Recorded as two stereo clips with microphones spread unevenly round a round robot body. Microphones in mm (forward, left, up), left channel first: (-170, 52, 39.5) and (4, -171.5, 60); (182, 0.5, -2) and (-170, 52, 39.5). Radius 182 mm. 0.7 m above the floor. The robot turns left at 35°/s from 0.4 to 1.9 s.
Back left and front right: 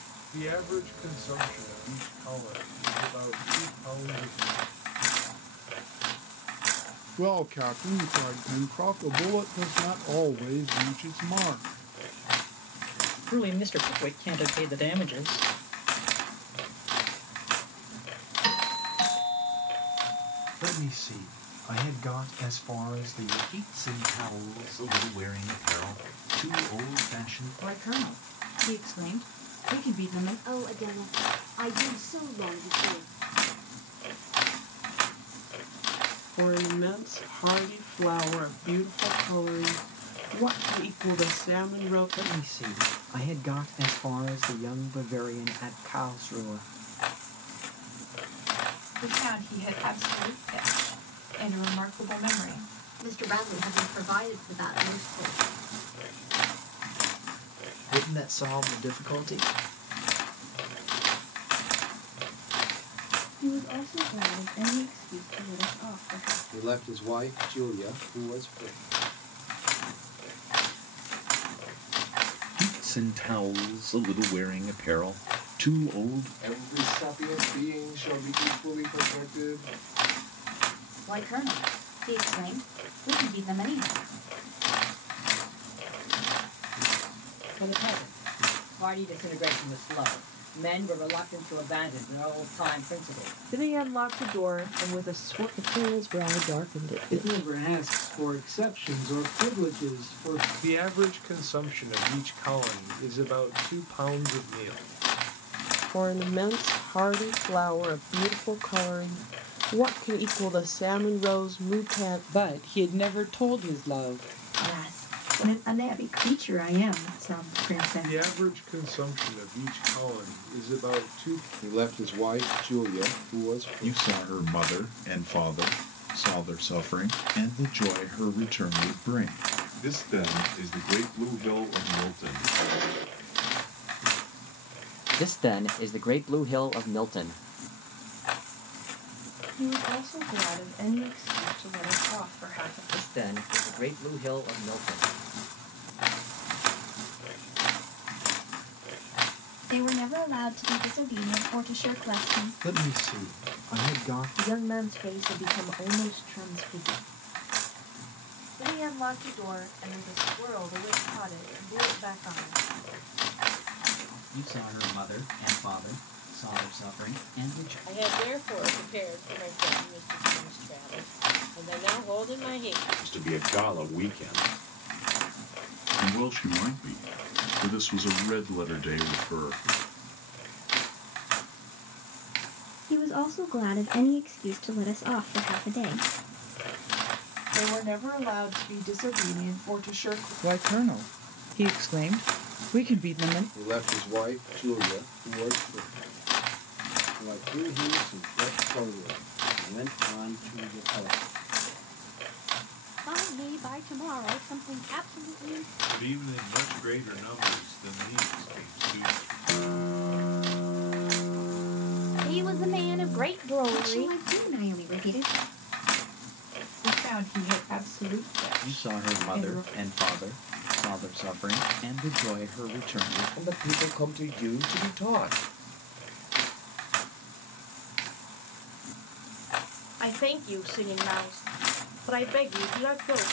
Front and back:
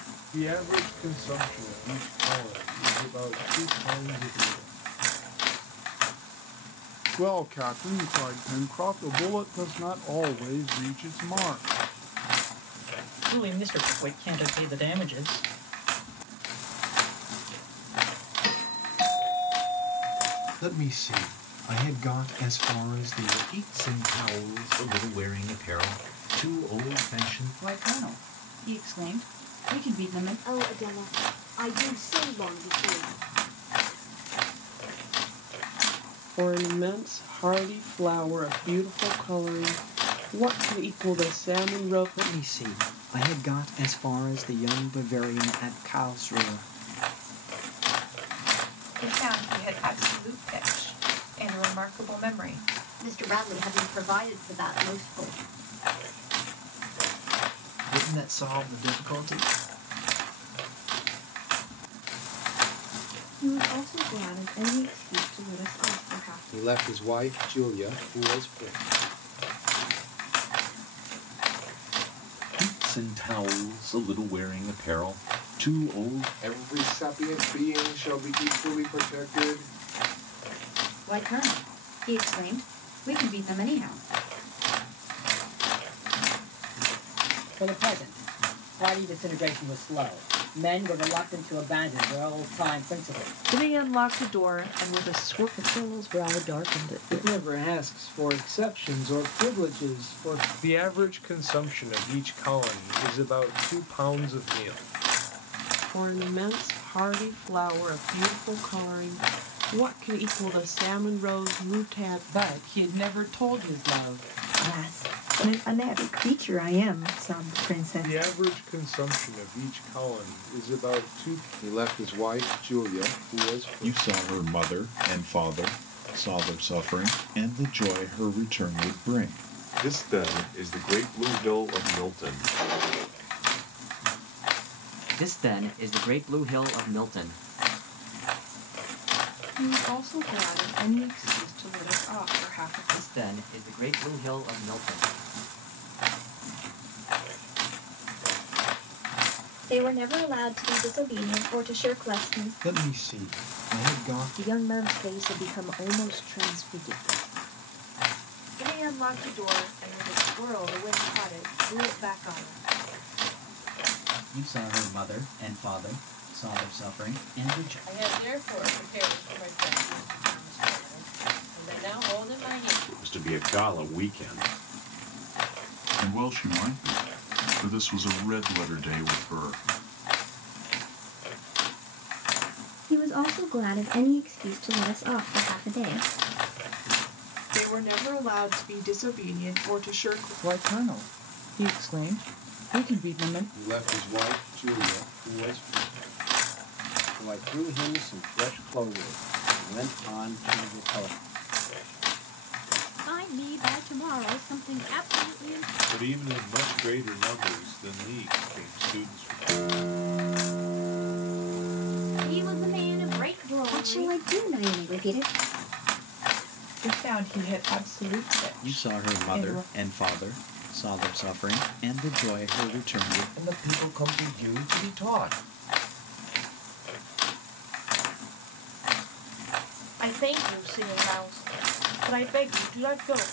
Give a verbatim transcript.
The average consumption of each pellet is about two tons a day. Well, Captain, replied Pencroft, a bullet does not always reach its mark. Surely Mister Pickwick can't have paid the damages. Let me see. I had got as far as the heats and towels, a little wearing apparel, too old-fashioned. Why, Colonel, he exclaimed, we can beat them in... Oh, Adela, I do so long before. For an immense, hardy flower of beautiful coloring, what can equal the salmon rope? Let me see. I had got as far as the young Bavarian at Karlsruhe. We found he had absolute pitch and a remarkable memory. Mister Bradley hasn't provided for that most fully. Wouldn't that solve the difficulty? He was also glad of any excuse to let us off for half. He left his wife, Julia, who was pregnant. Heats and towels, a little wearing apparel, too old. Every sapient being shall be equally protected. Why, Colonel, he exclaimed, we can beat them anyhow. For the present, party disintegration was slow. Men were reluctant to abandon their old-time principles. Then he unlocked a door, and with a swoop the Colonel's brow darkened it. It never asks for exceptions or privileges, for the average consumption of each colony is about two pounds of meal. For an immense, hardy flower of beautiful coloring, what can equal the salmon rose mutant? But he had never told his love. Alas, what an unhappy creature I am, sobbed the princess. The average consumption of each colony is about two... He left his wife, Julia, who was pregnant. You saw her mother and father, saw their suffering, and the joy her return would bring. This, then, is the great blue hill of Milton. This, then, is the great blue hill of Milton. He was also glad of any excuse to let us off for half a... This, then, is the great blue hill of Milton. They were never allowed to be disobedient or to shirk lessons. Let me see. I had got... The young man's face had become almost transfigured. Then he unlocked a door, and with a swirl the wind caught it and blew it back on them. You saw her mother and father, saw their suffering, and the joy. I had therefore prepared for my friend Mister Thomas Traddles, and I now hold in my hand... It was to be a gala weekend. And well she might be, for this was a red-letter day with her. He was also glad of any excuse to let us off for half a day. They were never allowed to be disobedient or to shirk... Why, Colonel, he exclaimed, we can beat them in... He left his wife, Julia, who was pregnant. So I threw him some fresh clover and went on to the telephone. Find me by tomorrow something absolutely important. But even in much greater numbers than these came students from... He was a man of great drollery. What shall I do? Naomi repeated. We found he had absolute pitch. You saw her mother and father, saw their suffering, and the joy her return would... And the people come to you to be taught. I thank you, Singing Mouse, but I beg you do not go.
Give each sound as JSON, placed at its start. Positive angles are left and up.
{"t": 0.3, "sound": "a man speaking", "azimuth_deg": 95, "distance_m": 1.7}
{"t": 7.2, "sound": "a man speaking", "azimuth_deg": -80, "distance_m": 0.6}
{"t": 13.3, "sound": "a man speaking", "azimuth_deg": 175, "distance_m": 1.2}
{"t": 18.4, "sound": "a doorbell", "azimuth_deg": -55, "distance_m": 1.3}
{"t": 20.6, "sound": "a man speaking", "azimuth_deg": 45, "distance_m": 1.6}
{"t": 23.5, "sound": "a man speaking", "azimuth_deg": 55, "distance_m": 2.5}
{"t": 27.6, "sound": "a woman speaking", "azimuth_deg": 120, "distance_m": 1.6}
{"t": 30.4, "sound": "a woman speaking", "azimuth_deg": -20, "distance_m": 0.9}
{"t": 36.4, "sound": "a woman speaking", "azimuth_deg": 90, "distance_m": 1.2}
{"t": 42.2, "sound": "a man speaking", "azimuth_deg": 35, "distance_m": 0.6}
{"t": 49.0, "sound": "a woman speaking", "azimuth_deg": 90, "distance_m": 2.5}
{"t": 53.0, "sound": "a woman speaking", "azimuth_deg": 100, "distance_m": 2.0}
{"t": 57.9, "sound": "a man speaking", "azimuth_deg": 135, "distance_m": 1.4}
{"t": 63.4, "sound": "a woman speaking", "azimuth_deg": 65, "distance_m": 1.6}
{"t": 66.5, "sound": "a man speaking", "azimuth_deg": 55, "distance_m": 1.1}
{"t": 72.6, "sound": "a man speaking", "azimuth_deg": -105, "distance_m": 0.8}
{"t": 76.4, "sound": "a man speaking", "azimuth_deg": 85, "distance_m": 2.0}
{"t": 81.1, "sound": "a woman speaking", "azimuth_deg": 55, "distance_m": 2.0}
{"t": 87.6, "sound": "a man speaking", "azimuth_deg": 95, "distance_m": 1.6}
{"t": 93.5, "sound": "a woman speaking", "azimuth_deg": 30, "distance_m": 0.7}
{"t": 95.6, "sound": "a woman speaking", "azimuth_deg": -80, "distance_m": 0.5}
{"t": 97.1, "sound": "a man speaking", "azimuth_deg": 65, "distance_m": 1.8}
{"t": 100.6, "sound": "a man speaking", "azimuth_deg": -35, "distance_m": 0.7}
{"t": 105.9, "sound": "a woman speaking", "azimuth_deg": -165, "distance_m": 0.8}
{"t": 112.3, "sound": "a woman speaking", "azimuth_deg": -170, "distance_m": 1.0}
{"t": 114.6, "sound": "a woman speaking", "azimuth_deg": 85, "distance_m": 1.7}
{"t": 118.0, "sound": "a man speaking", "azimuth_deg": -40, "distance_m": 0.8}
{"t": 121.6, "sound": "a man speaking", "azimuth_deg": -65, "distance_m": 0.8}
{"t": 123.8, "sound": "a man speaking", "azimuth_deg": 105, "distance_m": 0.8}
{"t": 129.8, "sound": "a man speaking", "azimuth_deg": 80, "distance_m": 1.8}
{"t": 132.5, "sound": "a gunshot", "azimuth_deg": -95, "distance_m": 0.9}
{"t": 135.2, "sound": "a man speaking", "azimuth_deg": -170, "distance_m": 0.8}
{"t": 139.6, "sound": "a woman speaking", "azimuth_deg": 45, "distance_m": 1.6}
{"t": 142.9, "sound": "a man speaking", "azimuth_deg": 150, "distance_m": 1.4}
{"t": 149.7, "sound": "a woman speaking", "azimuth_deg": 80, "distance_m": 2.5}
{"t": 152.6, "sound": "a man speaking", "azimuth_deg": 110, "distance_m": 0.9}
{"t": 154.4, "sound": "a woman speaking", "azimuth_deg": 55, "distance_m": 0.7}
{"t": 158.6, "sound": "a woman speaking", "azimuth_deg": 55, "distance_m": 2.0}
{"t": 164.3, "sound": "a man speaking", "azimuth_deg": 105, "distance_m": 1.9}
{"t": 167.9, "sound": "a woman speaking", "azimuth_deg": -165, "distance_m": 1.4}
{"t": 172.9, "sound": "a man speaking", "azimuth_deg": 75, "distance_m": 2.0}
{"t": 176.0, "sound": "a man speaking", "azimuth_deg": 145, "distance_m": 1.5}
{"t": 182.9, "sound": "a woman speaking", "azimuth_deg": 120, "distance_m": 0.7}
{"t": 187.6, "sound": "a woman speaking", "azimuth_deg": 45, "distance_m": 1.9}
{"t": 190.4, "sound": "a woman speaking", "azimuth_deg": -105, "distance_m": 0.6}
{"t": 193.6, "sound": "a man speaking", "azimuth_deg": -140, "distance_m": 1.2}
{"t": 197.2, "sound": "a man speaking", "azimuth_deg": 80, "distance_m": 1.8}
{"t": 203.1, "sound": "a woman speaking", "azimuth_deg": 35, "distance_m": 0.8}
{"t": 205.9, "sound": "a man speaking", "azimuth_deg": 95, "distance_m": 1.6}
{"t": 209.5, "sound": "a piano", "azimuth_deg": 100, "distance_m": 0.5}
{"t": 212.2, "sound": "a woman speaking", "azimuth_deg": -145, "distance_m": 1.2}
{"t": 213.7, "sound": "a woman speaking", "azimuth_deg": 90, "distance_m": 1.5}
{"t": 216.8, "sound": "a woman speaking", "azimuth_deg": 55, "distance_m": 1.4}
{"t": 218.6, "sound": "a man speaking", "azimuth_deg": 35, "distance_m": 0.7}
{"t": 223.4, "sound": "a man speaking", "azimuth_deg": 175, "distance_m": 1.2}
{"t": 230.0, "sound": "a woman speaking", "azimuth_deg": 140, "distance_m": 1.2}